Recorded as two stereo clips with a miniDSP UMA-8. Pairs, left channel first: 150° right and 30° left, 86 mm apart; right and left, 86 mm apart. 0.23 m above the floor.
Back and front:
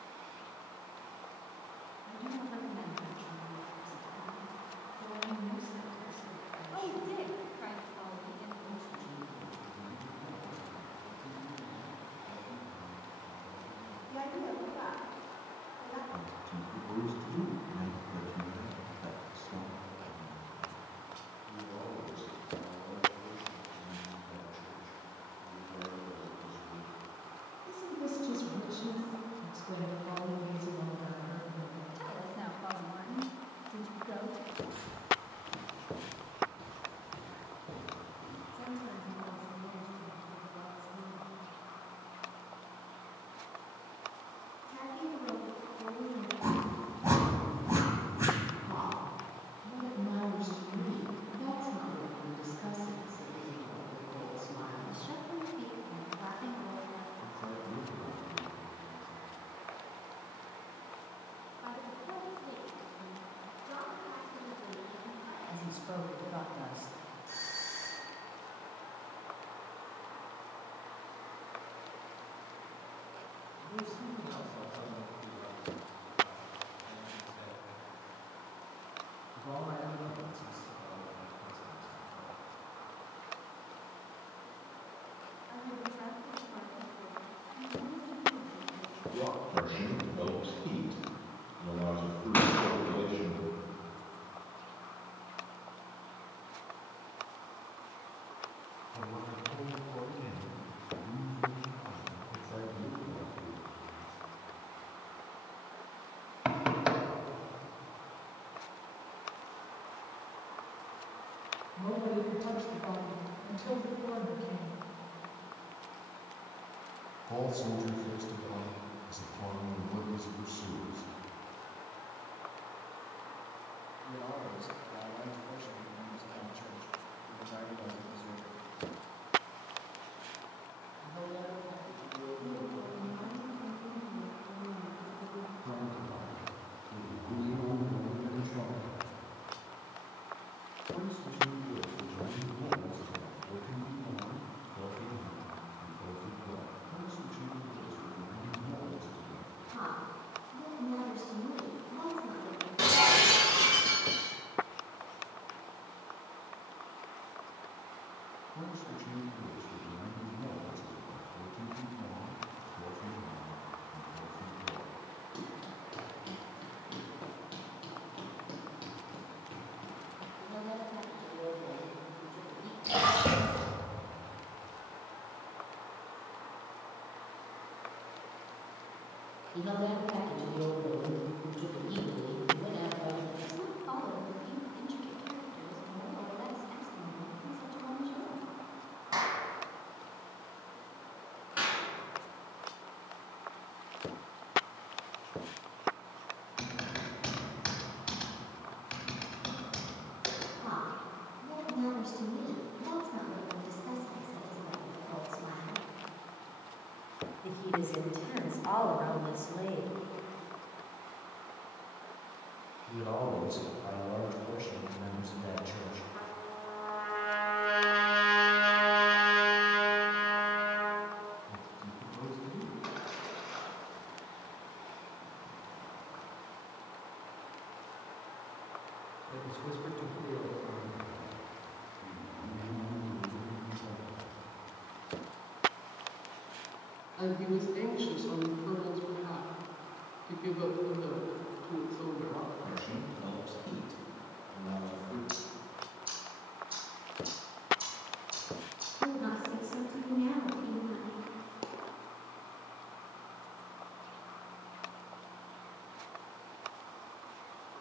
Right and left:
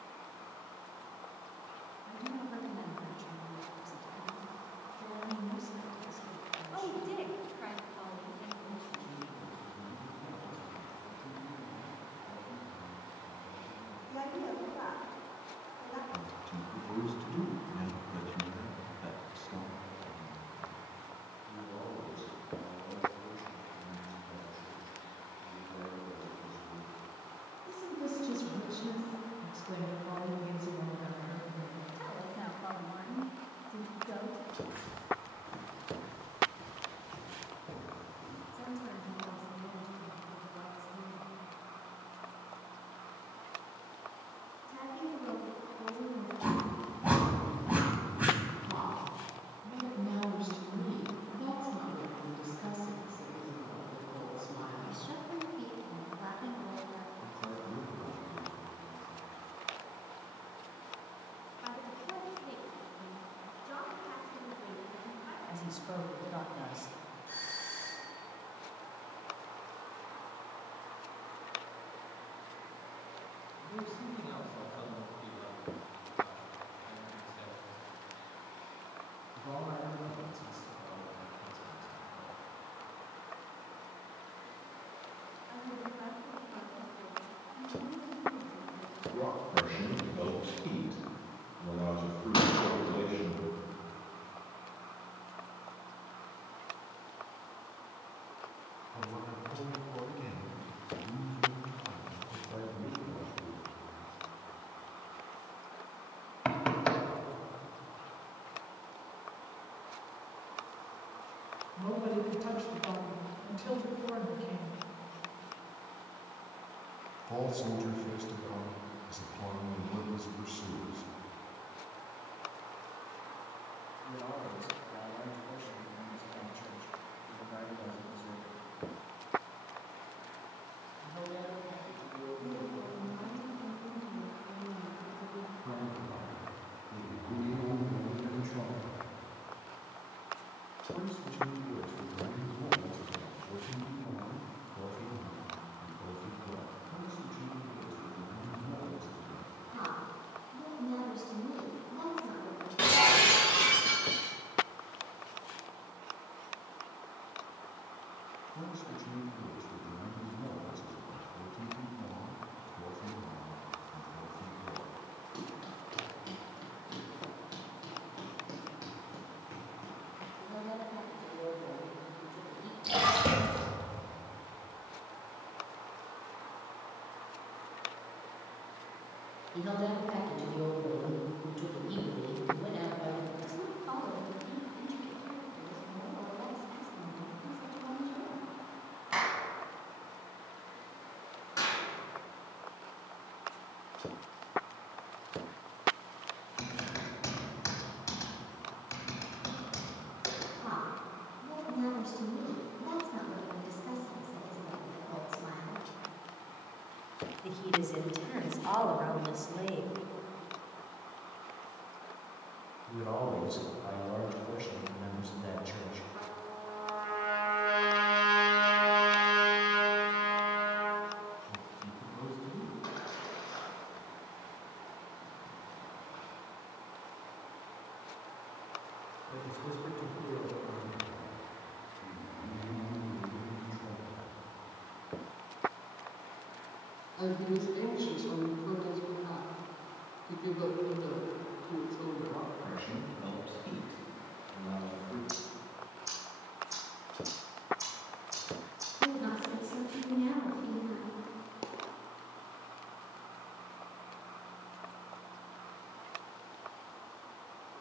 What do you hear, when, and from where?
2.1 s a woman speaking: 100° left, 1.6 m
6.7 s a woman speaking: straight behind, 1.0 m
8.6 s a man speaking: 70° right, 2.5 m
14.1 s a woman speaking: 110° right, 1.0 m
16.1 s a man speaking: 5° left, 1.2 m
21.5 s a man speaking: 125° left, 3 m
27.7 s a woman speaking: 60° left, 2 m
31.9 s a woman speaking: 50° right, 1.0 m
34.5 s footsteps: 15° left, 1.0 m; by 38.4 s 40° left, 3 m
38.5 s a woman speaking: 5° left, 1.9 m
44.7 s a woman speaking: 145° left, 2 m
46.4 s a whoosh: 30° left, 1.1 m
48.6 s a woman speaking: 90° left, 3.5 m
54.9 s a woman speaking: 100° left, 1.8 m
57.2 s a man speaking: 60° left, 2.5 m
61.6 s a woman speaking: 10° right, 2 m
65.5 s a woman speaking: 30° left, 0.9 m
67.3 s a doorbell: 130° right, 2 m
73.6 s a man speaking: 20° right, 1.8 m
79.3 s a man speaking: 125° left, 3 m
85.5 s a woman speaking: 120° left, 1.9 m
89.1 s a man speaking: 20° left, 3 m
92.3 s a gunshot: 85° right, 0.5 m
98.9 s a man speaking: 165° left, 1.1 m
102.3 s a man speaking: 115° left, 2.5 m
106.5 s knocking: 30° right, 0.7 m
111.8 s a woman speaking: 140° left, 1.4 m
117.3 s a man speaking: 165° left, 1.3 m
124.0 s a man speaking: 105° right, 0.9 m
131.0 s a woman speaking: 50° left, 1.9 m
132.4 s a woman speaking: 45° left, 3 m
135.6 s a man speaking: 40° left, 2.5 m
140.9 s a man speaking: 145° right, 1.3 m
146.9 s a man speaking: 125° left, 3 m
149.7 s a woman speaking: 85° left, 2.5 m
152.8 s breaking glass: 20° right, 2.5 m
158.6 s a man speaking: 100° right, 1.3 m
165.3 s running footsteps: 60° left, 4 m; by 170.3 s 25° left, 1.8 m
170.4 s a woman speaking: 30° right, 3.5 m
172.8 s a splash: 95° left, 2 m
179.5 s a woman speaking: straight ahead, 3 m
183.3 s a woman speaking: 125° left, 1.8 m
189.1 s a clap: 15° left, 1.2 m
191.6 s a clap: 40° right, 2.0 m
196.6 s typing on a keyboard: 85° right, 1.2 m
200.6 s a woman speaking: 60° left, 1.9 m
207.4 s a woman speaking: 175° left, 1.0 m
212.9 s a man speaking: 175° left, 1.5 m
216.2 s a trumpet: 125° left, 1.2 m
221.5 s a man speaking: 115° right, 1.5 m
222.8 s a splash: 60° right, 1.8 m
229.3 s a man speaking: 110° right, 1.1 m
230.6 s a man speaking: 35° right, 1.9 m
237.2 s a woman speaking: 75° right, 1.6 m
242.3 s a man speaking: 30° left, 1.9 m
245.3 s ticking: 35° left, 2.5 m
249.0 s a woman speaking: 95° left, 3 m
251.6 s a dropped coin: 60° left, 0.6 m